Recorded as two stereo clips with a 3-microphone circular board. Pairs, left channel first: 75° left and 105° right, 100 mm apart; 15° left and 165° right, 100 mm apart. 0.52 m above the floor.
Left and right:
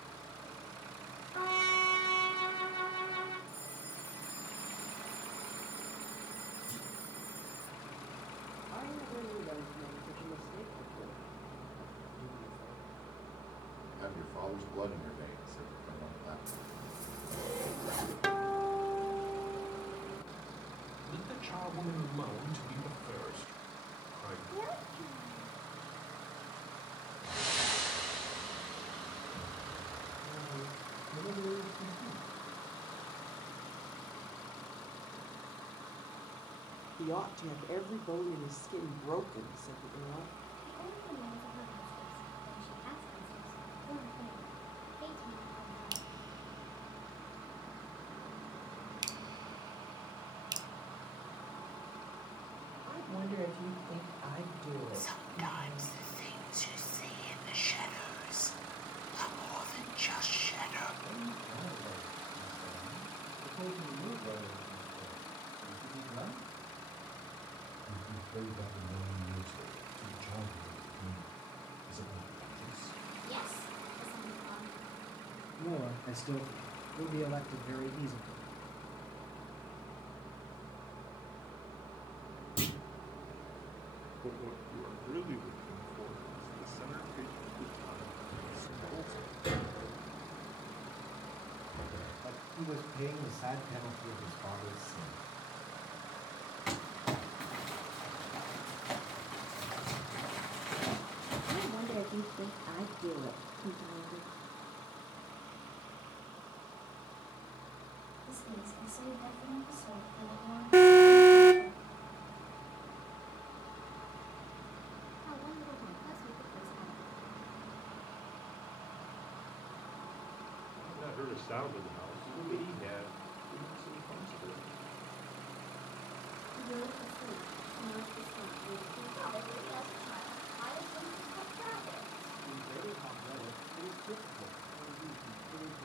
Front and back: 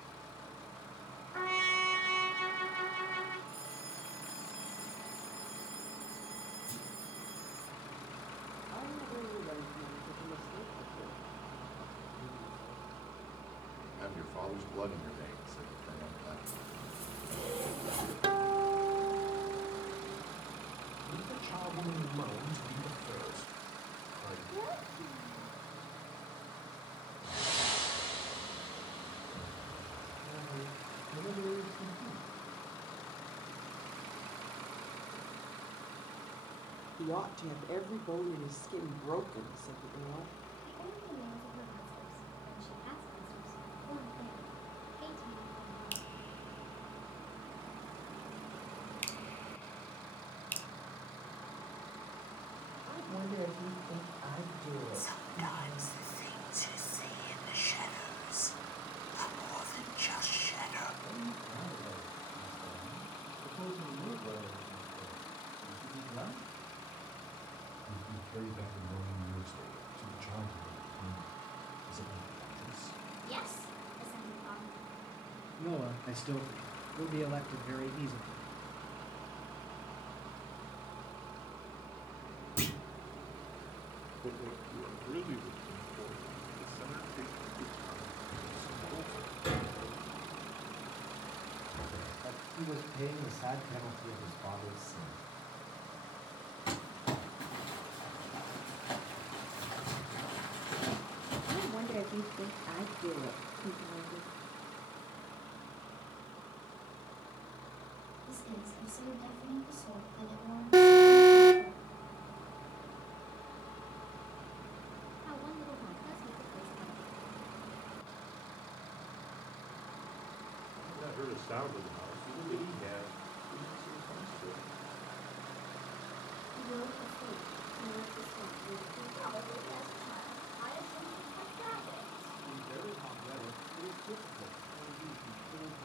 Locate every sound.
1.3 s a trumpet: 75° left, 2 m
3.5 s a bell: 15° left, 4.5 m
6.7 s a clunk: 45° left, 3 m
8.7 s a woman speaking: 15° left, 1.2 m
14.0 s a man speaking: 75° right, 2 m
16.5 s a zipper: 155° right, 1.5 m
18.2 s a guitar: 160° left, 0.6 m
21.1 s a man speaking: straight behind, 2 m
24.5 s a child speaking: 170° right, 0.6 m
27.2 s breathing: 10° right, 3 m
30.2 s a man speaking: 80° left, 2.5 m
37.0 s a woman speaking: 45° left, 0.9 m
40.6 s a woman speaking: 5° left, 5.5 m
45.9 s dripping: 55° right, 0.5 m
52.9 s a woman speaking: 130° right, 2.5 m
54.9 s whispering: 15° left, 0.7 m
61.0 s a man speaking: 60° right, 3 m
67.9 s a man speaking: 85° right, 2.5 m
73.2 s a woman speaking: 70° right, 3 m
75.6 s a man speaking: 90° left, 0.8 m
82.6 s a clunk: 80° left, 1.6 m
84.2 s a man speaking: 120° right, 0.9 m
88.3 s a cupboard door: 40° left, 3 m
92.2 s a man speaking: 130° right, 1.6 m
96.7 s crumpling: 15° right, 3 m
101.5 s a woman speaking: 110° right, 0.9 m
108.3 s a woman speaking: 15° left, 3.5 m
110.7 s an alarm: 155° right, 0.8 m
115.2 s a woman speaking: 115° left, 1.2 m
120.8 s a man speaking: 145° left, 1.6 m
122.2 s a man speaking: straight ahead, 5 m
126.6 s a woman speaking: 20° left, 2 m
129.2 s a woman speaking: 15° right, 4 m
132.5 s a man speaking: 75° right, 1.4 m